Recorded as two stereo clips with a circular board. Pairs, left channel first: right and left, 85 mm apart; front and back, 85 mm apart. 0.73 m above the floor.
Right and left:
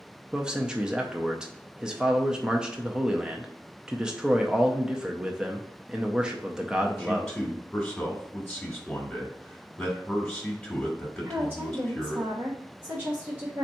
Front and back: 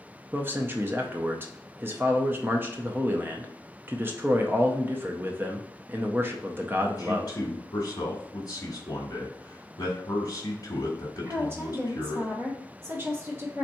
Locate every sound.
0.3 s a man speaking: 160° left, 0.5 m
7.0 s a man speaking: 10° right, 1.3 m
11.2 s a woman speaking: 140° left, 1.1 m